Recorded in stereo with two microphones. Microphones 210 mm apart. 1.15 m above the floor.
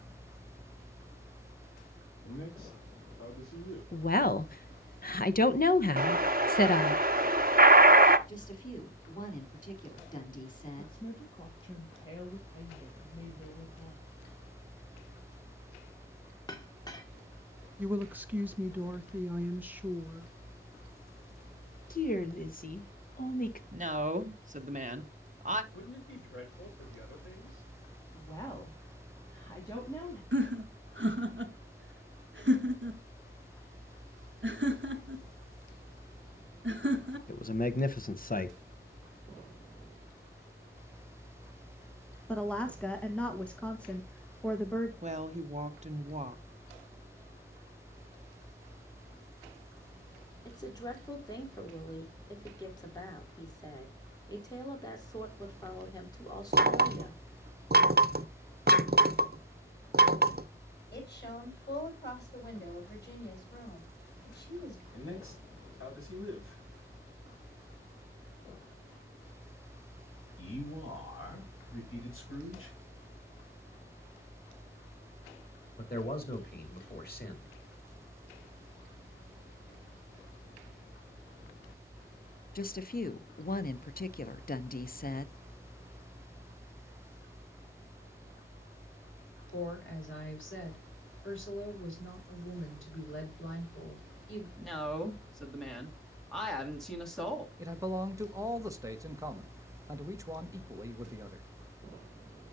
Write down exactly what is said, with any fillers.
Well, I don't know how, said I. Just a few. One in particular, Dundee said. Snowdrop turned pale with anger and made no reply. You will excuse me, Dorothy, I am sure. Dear Lizzie, only... No, said the man. I... Wouldn't it be dreadful for the other things? Well, I don't know. It was a magnificent sight. But Alaska and not Wisconsin, for the bird... Well, he walked and walked. It's a dreadful thing for Willie, if it gets about, he said. A tale of that sort would follow him to Australia. It shone full across the window of Virginia's room. She was... And next, how does he live? You are, repeated Scrooge. But there was no pain before sin. Just a few, one in particular, Dundee said. For, as I have said, Ursula was not a woman to be led blindfold. You... No, said the man. I hadn't seen a soul. It had belonged to all the states in common, and to each one equally with the other.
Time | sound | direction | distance
2.2 | a man speaking | 80° left | 2.5 m
3.9 | a woman speaking | 45° left (ahead or behind) | 0.7 m
6.0 | an explosion | 45° right (ahead or behind) | 0.7 m
8.3 | a woman speaking | 40° left (ahead or behind) | 3 m
10.8 | a woman speaking | 25° left (ahead or behind) | 1.6 m
16.5 | a clink | 20° left (ahead or behind) | 1.8 m
17.8 | a woman speaking | 10° right (ahead or behind) | 0.8 m
21.9 | a woman speaking | 40° left (ahead or behind) | 1.2 m
23.7 | a man speaking | 35° right (ahead or behind) | 1.1 m
25.7 | a man speaking | 85° left | 4.5 m
28.1 | a woman speaking | 15° left (ahead or behind) | 2.5 m
30.3 | laughter | 60° right (ahead or behind) | 2.0 m
37.3 | a man speaking | 40° left (ahead or behind) | 0.8 m
42.3 | a woman speaking | 5° left (ahead or behind) | 1.2 m
45.0 | a woman speaking | 35° right (ahead or behind) | 1.1 m
50.5 | a woman speaking | 20° left (ahead or behind) | 2.5 m
56.5 | knocking | 50° right (ahead or behind) | 0.6 m
60.9 | a woman speaking | 55° left (ahead or behind) | 5 m
64.9 | a man speaking | 85° left | 7.5 m
70.4 | a man speaking | 85° left | 6.5 m
75.8 | a man speaking | 45° left (ahead or behind) | 3 m
82.5 | a woman speaking | 45° left (ahead or behind) | 0.6 m
89.5 | a woman speaking | 70° left (ahead or behind) | 4.5 m
94.6 | a man speaking | centre (ahead or behind) | 2.5 m
97.6 | a man speaking | 15° right (ahead or behind) | 1.1 m